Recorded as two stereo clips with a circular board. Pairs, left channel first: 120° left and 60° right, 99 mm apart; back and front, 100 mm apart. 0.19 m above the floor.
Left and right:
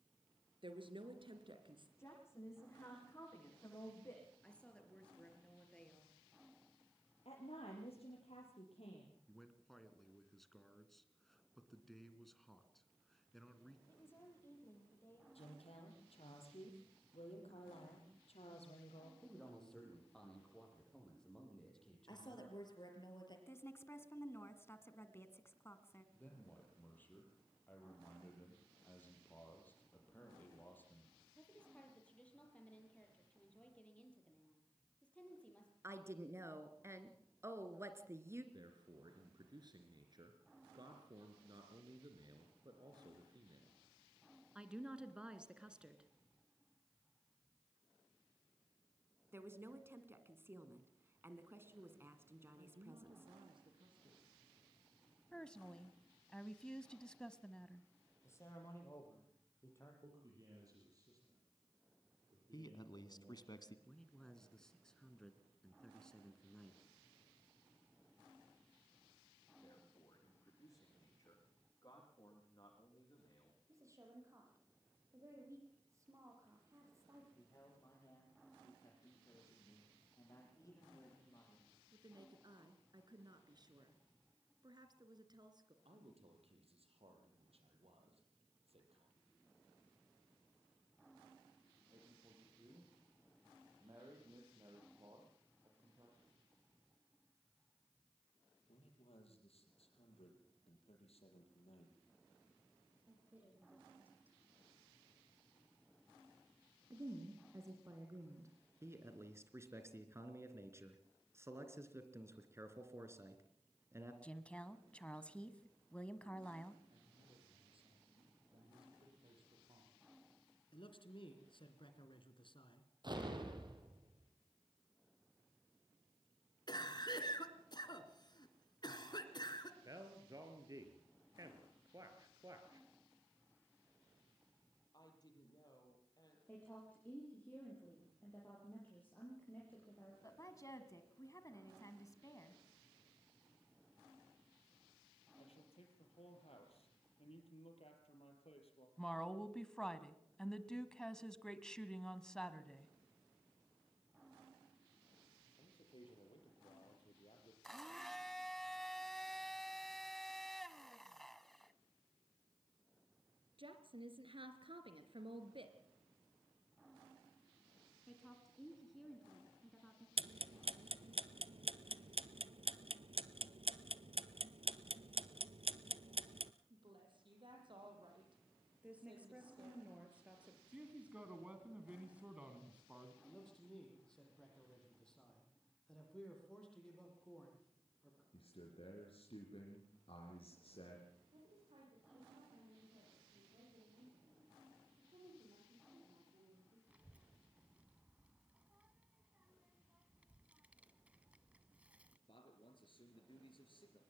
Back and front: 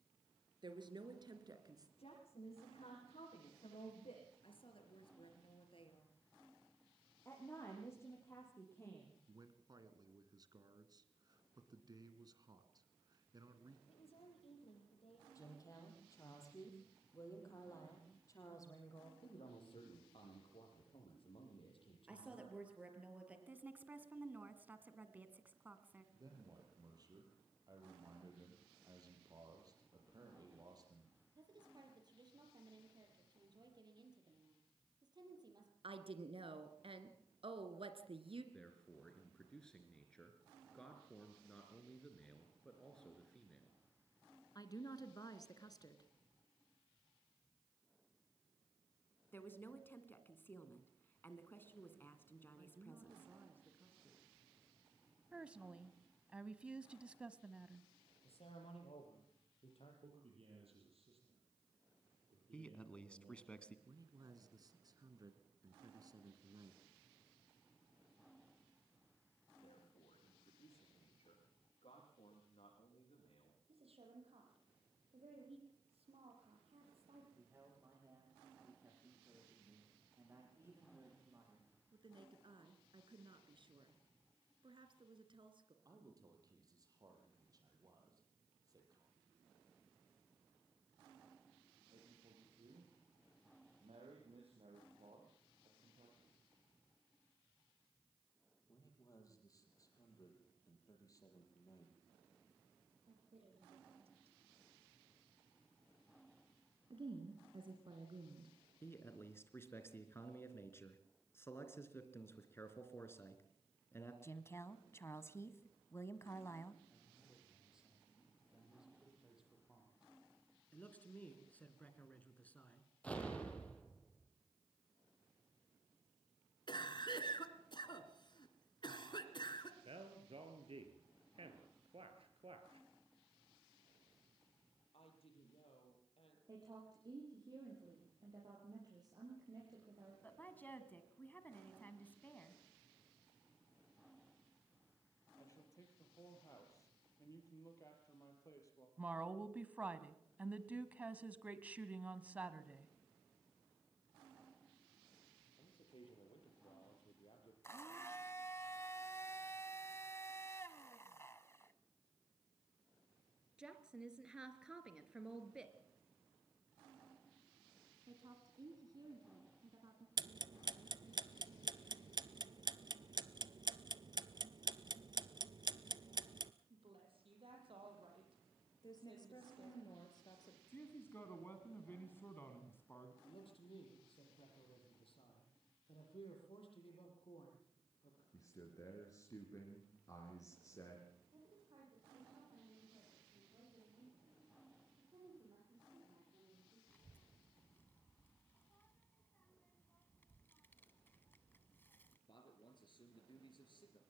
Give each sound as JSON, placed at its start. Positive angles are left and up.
{"t": 0.6, "sound": "a woman speaking", "azimuth_deg": -35, "distance_m": 3.5}
{"t": 2.0, "sound": "a woman speaking", "azimuth_deg": 180, "distance_m": 9.0}
{"t": 4.4, "sound": "a woman speaking", "azimuth_deg": -160, "distance_m": 4.0}
{"t": 7.2, "sound": "a woman speaking", "azimuth_deg": 115, "distance_m": 4.5}
{"t": 9.3, "sound": "a man speaking", "azimuth_deg": 35, "distance_m": 2.0}
{"t": 13.9, "sound": "a woman speaking", "azimuth_deg": -170, "distance_m": 7.5}
{"t": 15.3, "sound": "a woman speaking", "azimuth_deg": 125, "distance_m": 6.0}
{"t": 19.2, "sound": "a man speaking", "azimuth_deg": -155, "distance_m": 7.5}
{"t": 22.1, "sound": "a woman speaking", "azimuth_deg": 75, "distance_m": 5.5}
{"t": 23.5, "sound": "a woman speaking", "azimuth_deg": 65, "distance_m": 2.0}
{"t": 26.1, "sound": "a man speaking", "azimuth_deg": 50, "distance_m": 5.0}
{"t": 31.3, "sound": "a woman speaking", "azimuth_deg": 45, "distance_m": 5.5}
{"t": 35.8, "sound": "a woman speaking", "azimuth_deg": 0, "distance_m": 2.0}
{"t": 38.5, "sound": "a man speaking", "azimuth_deg": -100, "distance_m": 2.5}
{"t": 44.5, "sound": "a woman speaking", "azimuth_deg": -140, "distance_m": 1.9}
{"t": 49.3, "sound": "a woman speaking", "azimuth_deg": -120, "distance_m": 2.0}
{"t": 52.6, "sound": "a woman speaking", "azimuth_deg": -65, "distance_m": 2.5}
{"t": 55.3, "sound": "a woman speaking", "azimuth_deg": 55, "distance_m": 1.0}
{"t": 58.2, "sound": "a man speaking", "azimuth_deg": -175, "distance_m": 5.5}
{"t": 60.0, "sound": "a man speaking", "azimuth_deg": -5, "distance_m": 6.5}
{"t": 62.5, "sound": "a man speaking", "azimuth_deg": 105, "distance_m": 1.6}
{"t": 63.9, "sound": "a man speaking", "azimuth_deg": 35, "distance_m": 1.7}
{"t": 69.6, "sound": "a man speaking", "azimuth_deg": 175, "distance_m": 9.5}
{"t": 73.7, "sound": "a woman speaking", "azimuth_deg": 0, "distance_m": 6.5}
{"t": 77.3, "sound": "a man speaking", "azimuth_deg": 65, "distance_m": 9.0}
{"t": 81.9, "sound": "a woman speaking", "azimuth_deg": -20, "distance_m": 3.0}
{"t": 85.8, "sound": "a man speaking", "azimuth_deg": -50, "distance_m": 6.5}
{"t": 91.9, "sound": "a man speaking", "azimuth_deg": -10, "distance_m": 6.0}
{"t": 98.7, "sound": "a man speaking", "azimuth_deg": 125, "distance_m": 6.5}
{"t": 103.1, "sound": "a woman speaking", "azimuth_deg": 15, "distance_m": 10.0}
{"t": 106.9, "sound": "a woman speaking", "azimuth_deg": -10, "distance_m": 2.5}
{"t": 108.8, "sound": "a man speaking", "azimuth_deg": -120, "distance_m": 3.0}
{"t": 114.2, "sound": "a woman speaking", "azimuth_deg": -175, "distance_m": 1.1}
{"t": 116.9, "sound": "a man speaking", "azimuth_deg": -85, "distance_m": 7.5}
{"t": 120.7, "sound": "a man speaking", "azimuth_deg": 110, "distance_m": 3.0}
{"t": 123.0, "sound": "an explosion", "azimuth_deg": -105, "distance_m": 3.0}
{"t": 126.7, "sound": "a cough", "azimuth_deg": 155, "distance_m": 2.5}
{"t": 129.8, "sound": "a man speaking", "azimuth_deg": -10, "distance_m": 3.5}
{"t": 134.9, "sound": "a woman speaking", "azimuth_deg": 170, "distance_m": 6.0}
{"t": 136.5, "sound": "a woman speaking", "azimuth_deg": 50, "distance_m": 5.5}
{"t": 140.2, "sound": "a woman speaking", "azimuth_deg": 125, "distance_m": 1.7}
{"t": 145.4, "sound": "a man speaking", "azimuth_deg": 125, "distance_m": 5.0}
{"t": 149.0, "sound": "a woman speaking", "azimuth_deg": 45, "distance_m": 1.3}
{"t": 155.6, "sound": "a man speaking", "azimuth_deg": 150, "distance_m": 4.5}
{"t": 157.6, "sound": "a blender", "azimuth_deg": -155, "distance_m": 0.9}
{"t": 163.6, "sound": "a woman speaking", "azimuth_deg": -80, "distance_m": 2.5}
{"t": 168.1, "sound": "a woman speaking", "azimuth_deg": 35, "distance_m": 2.5}
{"t": 170.2, "sound": "ticking", "azimuth_deg": -40, "distance_m": 0.7}
{"t": 176.7, "sound": "a woman speaking", "azimuth_deg": -25, "distance_m": 6.5}
{"t": 178.8, "sound": "a woman speaking", "azimuth_deg": -135, "distance_m": 5.0}
{"t": 180.7, "sound": "a man speaking", "azimuth_deg": -125, "distance_m": 2.0}
{"t": 183.2, "sound": "a man speaking", "azimuth_deg": -155, "distance_m": 6.5}
{"t": 188.3, "sound": "a man speaking", "azimuth_deg": 130, "distance_m": 3.5}
{"t": 191.2, "sound": "a woman speaking", "azimuth_deg": -45, "distance_m": 10.0}
{"t": 196.9, "sound": "a child speaking", "azimuth_deg": -125, "distance_m": 1.3}
{"t": 202.3, "sound": "a man speaking", "azimuth_deg": 150, "distance_m": 2.5}